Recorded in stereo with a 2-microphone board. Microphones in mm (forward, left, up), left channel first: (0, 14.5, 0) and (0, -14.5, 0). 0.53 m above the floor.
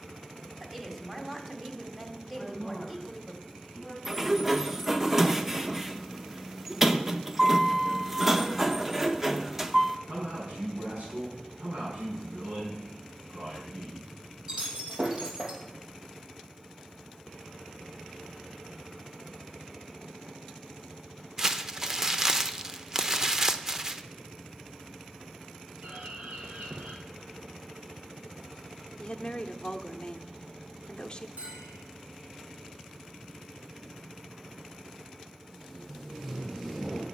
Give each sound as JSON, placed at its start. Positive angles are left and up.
{"t": 0.6, "sound": "a woman speaking", "side_deg": -5, "distance_m": 2.0}
{"t": 2.4, "sound": "a woman speaking", "side_deg": 15, "distance_m": 4.0}
{"t": 4.0, "sound": "a sliding door", "side_deg": -10, "distance_m": 0.7}
{"t": 10.1, "sound": "a man speaking", "side_deg": -55, "distance_m": 6.0}
{"t": 14.5, "sound": "breaking glass", "side_deg": -30, "distance_m": 4.0}
{"t": 21.4, "sound": "crumpling", "side_deg": -20, "distance_m": 0.7}
{"t": 25.8, "sound": "a bird", "side_deg": -60, "distance_m": 3.0}
{"t": 29.0, "sound": "a woman speaking", "side_deg": 30, "distance_m": 1.0}
{"t": 31.4, "sound": "a bell", "side_deg": -55, "distance_m": 3.5}
{"t": 35.5, "sound": "tape being pulled", "side_deg": -20, "distance_m": 7.0}